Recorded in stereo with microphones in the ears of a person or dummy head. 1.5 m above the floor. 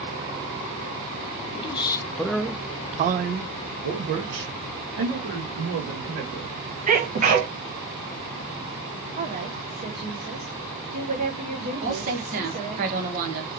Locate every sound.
1.6 s a man speaking: 25° left (ahead or behind), 0.9 m; by 6.5 s 70° right (ahead or behind), 2.5 m
6.9 s a sneeze: 40° right (ahead or behind), 1.1 m
9.2 s a woman speaking: 40° right (ahead or behind), 1.0 m
11.8 s a woman speaking: 50° right (ahead or behind), 1.7 m